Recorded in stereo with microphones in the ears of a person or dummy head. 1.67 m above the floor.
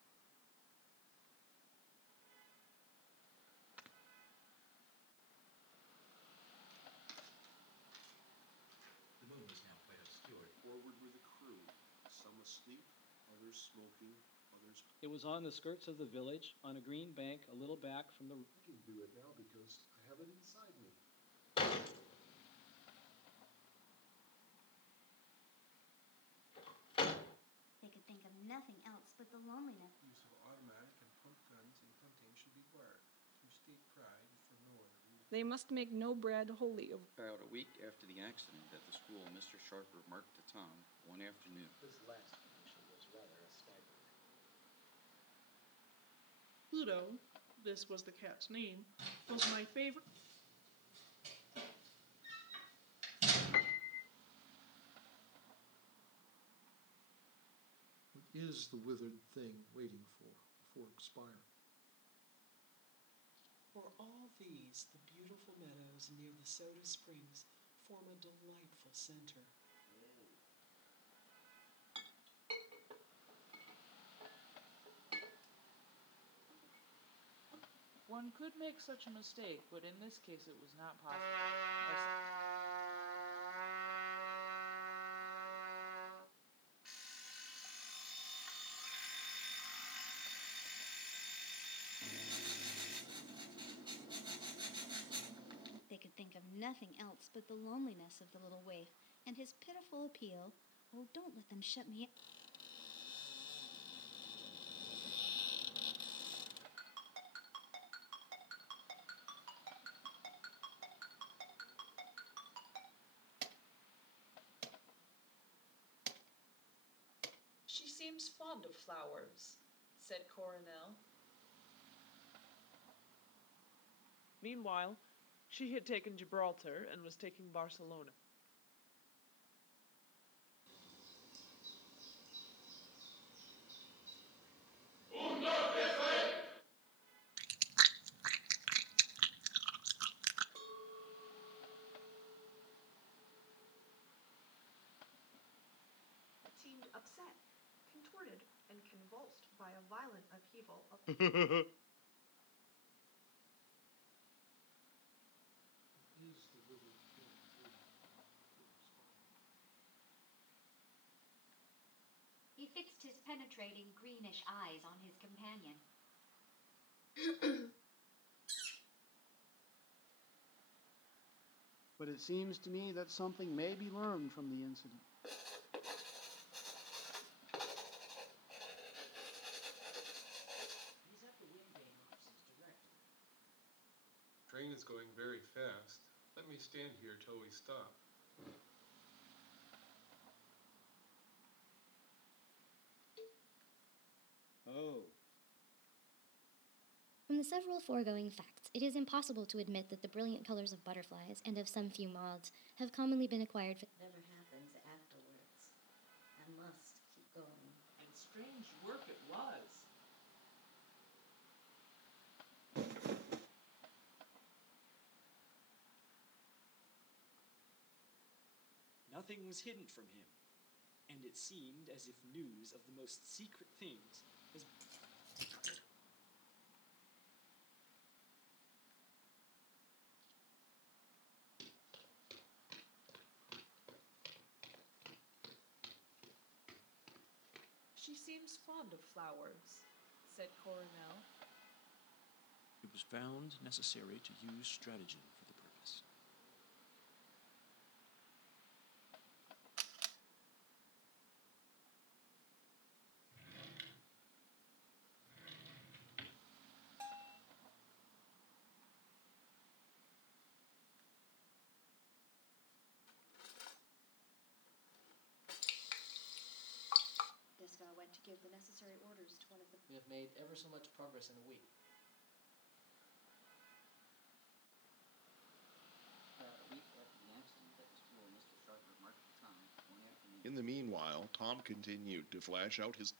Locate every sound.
3.8 s snoring: 5° right (ahead or behind), 0.8 m
6.7 s footsteps: 65° right (ahead or behind), 4 m; by 10.2 s 70° right (ahead or behind), 6 m
9.2 s a man speaking: 70° right (ahead or behind), 6 m
10.6 s a man speaking: 70° right (ahead or behind), 2 m
15.0 s a man speaking: 30° left (ahead or behind), 0.8 m
18.5 s a man speaking: 20° right (ahead or behind), 8 m
21.6 s a door slam: 30° left (ahead or behind), 3.5 m
27.8 s a woman speaking: 60° left (ahead or behind), 1.8 m
30.0 s a man speaking: 90° right, 4 m
35.3 s a woman speaking: 60° right (ahead or behind), 0.6 m
37.2 s a man speaking: 10° right (ahead or behind), 1.3 m
41.8 s a man speaking: centre (ahead or behind), 4 m
46.7 s a woman speaking: 55° right (ahead or behind), 1.2 m
49.0 s a dog barking: 35° right (ahead or behind), 8 m
53.5 s a piano: 65° left (ahead or behind), 1.1 m
58.1 s a man speaking: 60° right (ahead or behind), 1.1 m
63.7 s a woman speaking: 40° right (ahead or behind), 3 m
69.9 s a man speaking: 30° right (ahead or behind), 9.5 m
72.0 s a clink: 35° right (ahead or behind), 2.5 m
78.1 s a woman speaking: 25° right (ahead or behind), 1.1 m
81.1 s a trumpet: 70° right (ahead or behind), 3 m
86.8 s an alarm clock: 5° right (ahead or behind), 3.5 m
92.0 s writing: 25° right (ahead or behind), 3 m
95.9 s a woman speaking: 40° left (ahead or behind), 0.9 m
102.2 s a squeak: 25° left (ahead or behind), 1.8 m
106.8 s a ringtone: 70° right (ahead or behind), 5.5 m
113.4 s an alarm: 55° right (ahead or behind), 1.9 m
117.7 s a woman speaking: 5° left (ahead or behind), 3 m
124.4 s a woman speaking: 35° left (ahead or behind), 0.5 m
130.7 s a bird: 10° right (ahead or behind), 8.5 m
135.1 s a shout: centre (ahead or behind), 2.0 m
137.4 s chewing: 80° right, 0.6 m
140.6 s a clink: 35° right (ahead or behind), 4.5 m
146.4 s a woman speaking: 5° right (ahead or behind), 7 m
151.1 s laughter: 70° left (ahead or behind), 0.6 m
155.9 s a man speaking: 25° right (ahead or behind), 6 m
162.6 s a woman speaking: 5° left (ahead or behind), 5 m
167.2 s throat clearing: 50° left (ahead or behind), 1.6 m
168.5 s a bird: 70° right (ahead or behind), 4 m
172.0 s a man speaking: 15° left (ahead or behind), 0.6 m
175.2 s writing: centre (ahead or behind), 4 m
181.0 s a man speaking: 85° right, 4.5 m
184.5 s a man speaking: 70° right (ahead or behind), 3 m
188.4 s a thud: centre (ahead or behind), 5 m
193.2 s a cowbell: 25° left (ahead or behind), 1.0 m
194.7 s a man speaking: 60° left (ahead or behind), 1.0 m
197.3 s a woman speaking: 40° right (ahead or behind), 0.7 m
203.9 s a woman speaking: 50° right (ahead or behind), 5 m
208.0 s a woman speaking: 70° right (ahead or behind), 3.5 m
212.8 s crumpling: 50° right (ahead or behind), 0.7 m
219.1 s a man speaking: 5° left (ahead or behind), 1.5 m
224.8 s a crack: 20° right (ahead or behind), 5.5 m
231.6 s running footsteps: 20° right (ahead or behind), 8 m; by 237.7 s centre (ahead or behind), 5 m
238.0 s a woman speaking: 45° right (ahead or behind), 1.5 m
242.8 s a man speaking: 55° left (ahead or behind), 0.7 m
249.8 s a camera shutter: 70° right (ahead or behind), 0.7 m
253.3 s a drawer: 10° right (ahead or behind), 6.5 m
257.0 s a bell: 20° right (ahead or behind), 2 m
263.1 s cutlery clinking: 55° left (ahead or behind), 1.6 m
265.6 s dripping: 60° left (ahead or behind), 1.2 m
267.6 s a woman speaking: 10° right (ahead or behind), 2.5 m
269.9 s a man speaking: 35° right (ahead or behind), 4 m
276.4 s a man speaking: 25° right (ahead or behind), 8 m
280.4 s a man speaking: 45° right (ahead or behind), 0.7 m